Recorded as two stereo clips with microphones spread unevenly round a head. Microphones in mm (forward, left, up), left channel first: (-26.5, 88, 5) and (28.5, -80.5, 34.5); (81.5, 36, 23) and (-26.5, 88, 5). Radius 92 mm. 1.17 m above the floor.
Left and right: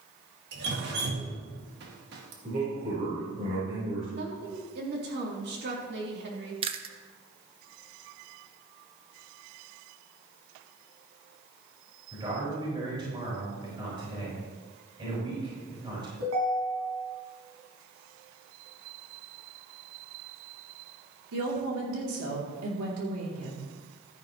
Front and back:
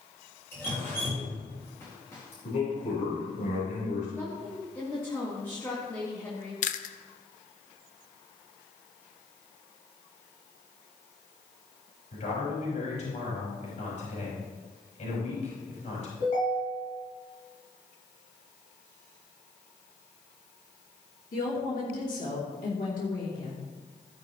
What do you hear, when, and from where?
0.5 s dripping: 105° right, 2 m
2.4 s a man speaking: 15° right, 4.5 m
4.2 s a woman speaking: 105° right, 3 m
6.6 s chewing: 10° right, 0.7 m
12.1 s a man speaking: 5° right, 5.5 m
16.2 s a ringtone: 75° right, 6 m
21.3 s a woman speaking: 70° right, 3 m